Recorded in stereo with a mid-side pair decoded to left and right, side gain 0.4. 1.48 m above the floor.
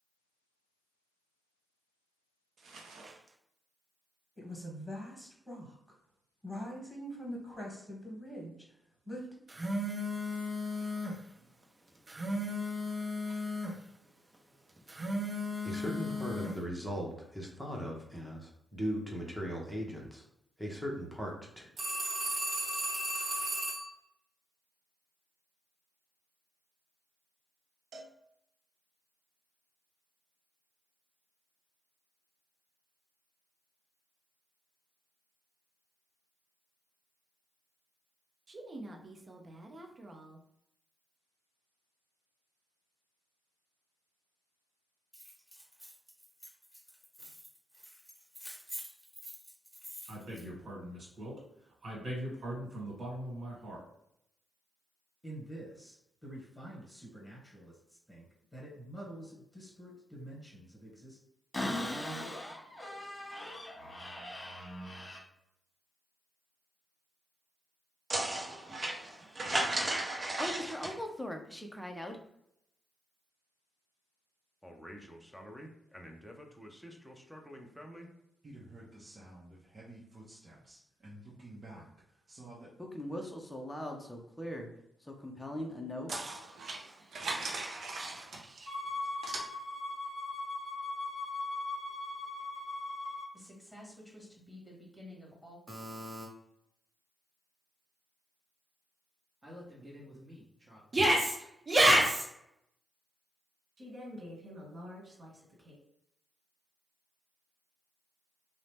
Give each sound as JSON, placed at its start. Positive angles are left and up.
{"t": 2.6, "sound": "crumpling", "azimuth_deg": -50, "distance_m": 0.5}
{"t": 4.4, "sound": "a woman speaking", "azimuth_deg": 5, "distance_m": 1.5}
{"t": 9.5, "sound": "a phone buzzing", "azimuth_deg": -30, "distance_m": 0.8}
{"t": 15.7, "sound": "a man speaking", "azimuth_deg": 0, "distance_m": 0.8}
{"t": 21.8, "sound": "a phone ringing", "azimuth_deg": -55, "distance_m": 1.1}
{"t": 27.9, "sound": "a cowbell", "azimuth_deg": -65, "distance_m": 0.5}
{"t": 38.5, "sound": "a woman speaking", "azimuth_deg": -40, "distance_m": 0.6}
{"t": 45.1, "sound": "keys jangling", "azimuth_deg": -5, "distance_m": 1.3}
{"t": 50.1, "sound": "a man speaking", "azimuth_deg": -50, "distance_m": 1.7}
{"t": 55.2, "sound": "a man speaking", "azimuth_deg": 10, "distance_m": 1.5}
{"t": 61.5, "sound": "a cupboard door", "azimuth_deg": 20, "distance_m": 1.2}
{"t": 68.1, "sound": "knocking", "azimuth_deg": -40, "distance_m": 0.9}
{"t": 70.4, "sound": "a woman speaking", "azimuth_deg": 5, "distance_m": 0.5}
{"t": 74.6, "sound": "a man speaking", "azimuth_deg": 0, "distance_m": 0.6}
{"t": 78.4, "sound": "a man speaking", "azimuth_deg": -40, "distance_m": 0.8}
{"t": 82.8, "sound": "a man speaking", "azimuth_deg": 5, "distance_m": 0.5}
{"t": 86.1, "sound": "knocking", "azimuth_deg": -60, "distance_m": 0.7}
{"t": 88.7, "sound": "a violin", "azimuth_deg": 45, "distance_m": 0.7}
{"t": 93.3, "sound": "a woman speaking", "azimuth_deg": 0, "distance_m": 1.5}
{"t": 95.7, "sound": "a buzzer", "azimuth_deg": -30, "distance_m": 1.4}
{"t": 99.4, "sound": "a woman speaking", "azimuth_deg": -20, "distance_m": 1.0}
{"t": 100.9, "sound": "a shout", "azimuth_deg": -30, "distance_m": 1.2}
{"t": 103.8, "sound": "a woman speaking", "azimuth_deg": -50, "distance_m": 1.6}